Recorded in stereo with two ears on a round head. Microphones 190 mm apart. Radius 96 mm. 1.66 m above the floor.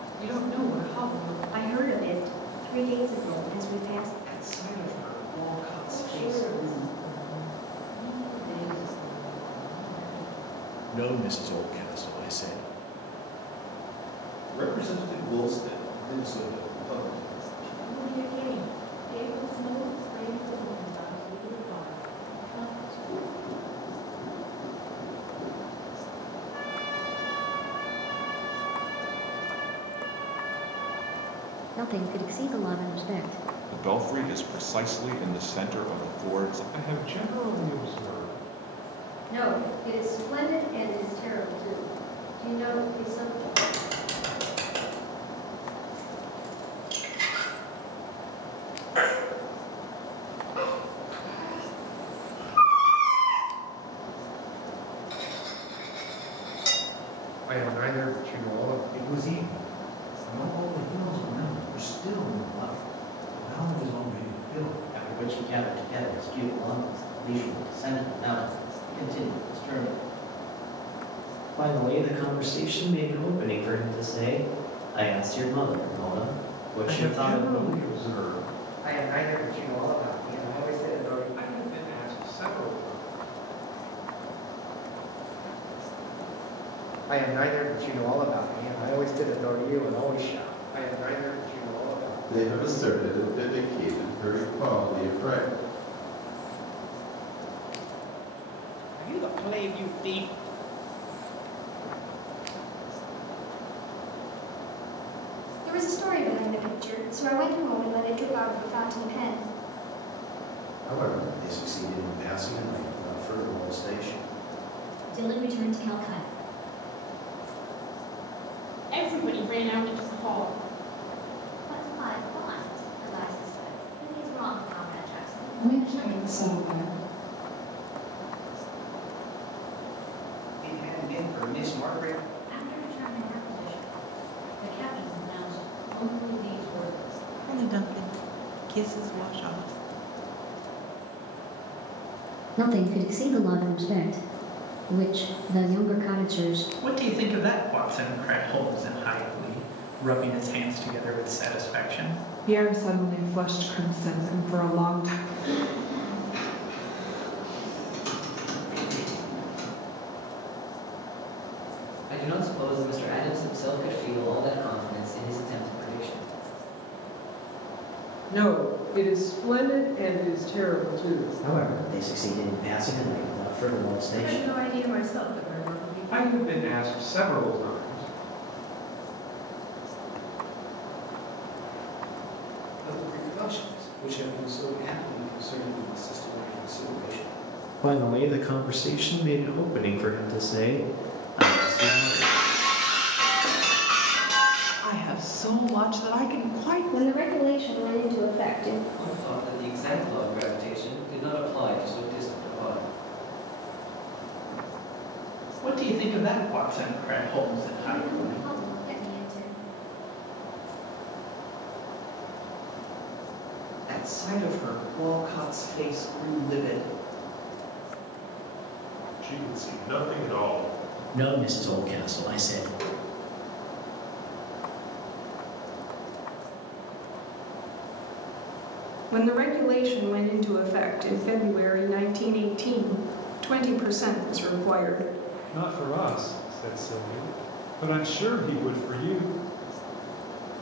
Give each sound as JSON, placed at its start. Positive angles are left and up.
{"t": 0.2, "sound": "a woman speaking", "side_deg": 0, "distance_m": 1.2}
{"t": 1.5, "sound": "a woman speaking", "side_deg": -75, "distance_m": 0.9}
{"t": 4.2, "sound": "a woman speaking", "side_deg": 45, "distance_m": 2.5}
{"t": 5.9, "sound": "a man speaking", "side_deg": 60, "distance_m": 2.0}
{"t": 10.9, "sound": "a man speaking", "side_deg": 45, "distance_m": 0.6}
{"t": 14.5, "sound": "a man speaking", "side_deg": 55, "distance_m": 2.0}
{"t": 17.8, "sound": "a woman speaking", "side_deg": 60, "distance_m": 2.5}
{"t": 23.1, "sound": "tapping", "side_deg": 35, "distance_m": 1.9}
{"t": 26.5, "sound": "a trumpet", "side_deg": 55, "distance_m": 2.5}
{"t": 31.8, "sound": "a woman speaking", "side_deg": -10, "distance_m": 0.5}
{"t": 33.7, "sound": "a man speaking", "side_deg": -30, "distance_m": 0.7}
{"t": 36.7, "sound": "a man speaking", "side_deg": -30, "distance_m": 1.1}
{"t": 39.3, "sound": "a woman speaking", "side_deg": 60, "distance_m": 2.0}
{"t": 43.4, "sound": "a crack", "side_deg": -20, "distance_m": 1.5}
{"t": 49.0, "sound": "a baby crying", "side_deg": 30, "distance_m": 1.6}
{"t": 55.1, "sound": "cutlery clinking", "side_deg": 60, "distance_m": 2.0}
{"t": 57.5, "sound": "a man speaking", "side_deg": -50, "distance_m": 1.1}
{"t": 58.9, "sound": "a man speaking", "side_deg": 45, "distance_m": 1.7}
{"t": 64.9, "sound": "a man speaking", "side_deg": 35, "distance_m": 3.0}
{"t": 71.6, "sound": "a man speaking", "side_deg": 70, "distance_m": 3.0}
{"t": 76.9, "sound": "a man speaking", "side_deg": 60, "distance_m": 0.6}
{"t": 78.8, "sound": "a man speaking", "side_deg": 80, "distance_m": 2.0}
{"t": 81.4, "sound": "a man speaking", "side_deg": 85, "distance_m": 2.0}
{"t": 87.1, "sound": "a man speaking", "side_deg": 15, "distance_m": 1.1}
{"t": 90.7, "sound": "a man speaking", "side_deg": 50, "distance_m": 2.5}
{"t": 92.3, "sound": "a man speaking", "side_deg": 20, "distance_m": 2.0}
{"t": 99.0, "sound": "a man speaking", "side_deg": 25, "distance_m": 0.7}
{"t": 105.7, "sound": "a woman speaking", "side_deg": -75, "distance_m": 1.4}
{"t": 110.8, "sound": "a man speaking", "side_deg": 55, "distance_m": 3.0}
{"t": 115.1, "sound": "a woman speaking", "side_deg": -40, "distance_m": 1.1}
{"t": 118.9, "sound": "a woman speaking", "side_deg": 25, "distance_m": 1.5}
{"t": 121.7, "sound": "a woman speaking", "side_deg": 15, "distance_m": 1.5}
{"t": 125.6, "sound": "a woman speaking", "side_deg": 45, "distance_m": 2.0}
{"t": 130.5, "sound": "a man speaking", "side_deg": 30, "distance_m": 2.0}
{"t": 132.5, "sound": "a man speaking", "side_deg": 80, "distance_m": 2.5}
{"t": 137.5, "sound": "a woman speaking", "side_deg": -70, "distance_m": 0.7}
{"t": 142.6, "sound": "a woman speaking", "side_deg": -20, "distance_m": 0.6}
{"t": 146.8, "sound": "a man speaking", "side_deg": -60, "distance_m": 1.2}
{"t": 152.5, "sound": "a woman speaking", "side_deg": 10, "distance_m": 0.7}
{"t": 155.3, "sound": "typing on a keyboard", "side_deg": 60, "distance_m": 2.5}
{"t": 162.1, "sound": "a man speaking", "side_deg": 75, "distance_m": 1.7}
{"t": 168.3, "sound": "a woman speaking", "side_deg": 20, "distance_m": 1.1}
{"t": 171.4, "sound": "a man speaking", "side_deg": 40, "distance_m": 1.0}
{"t": 174.2, "sound": "a woman speaking", "side_deg": 25, "distance_m": 2.0}
{"t": 176.1, "sound": "a man speaking", "side_deg": 30, "distance_m": 1.5}
{"t": 182.8, "sound": "a man speaking", "side_deg": 50, "distance_m": 2.0}
{"t": 187.8, "sound": "a man speaking", "side_deg": 60, "distance_m": 0.7}
{"t": 191.4, "sound": "breaking glass", "side_deg": -5, "distance_m": 1.2}
{"t": 194.8, "sound": "a woman speaking", "side_deg": 65, "distance_m": 0.7}
{"t": 196.9, "sound": "a woman speaking", "side_deg": 25, "distance_m": 0.6}
{"t": 199.0, "sound": "a man speaking", "side_deg": 55, "distance_m": 3.0}
{"t": 205.6, "sound": "a man speaking", "side_deg": 20, "distance_m": 1.9}
{"t": 207.8, "sound": "a woman speaking", "side_deg": 55, "distance_m": 1.6}
{"t": 213.9, "sound": "a woman speaking", "side_deg": 80, "distance_m": 3.0}
{"t": 219.2, "sound": "a man speaking", "side_deg": 75, "distance_m": 2.0}
{"t": 221.1, "sound": "a man speaking", "side_deg": -50, "distance_m": 1.1}
{"t": 222.8, "sound": "a snare drum", "side_deg": 0, "distance_m": 1.4}
{"t": 229.1, "sound": "a woman speaking", "side_deg": -80, "distance_m": 1.0}
{"t": 235.5, "sound": "a man speaking", "side_deg": 20, "distance_m": 0.7}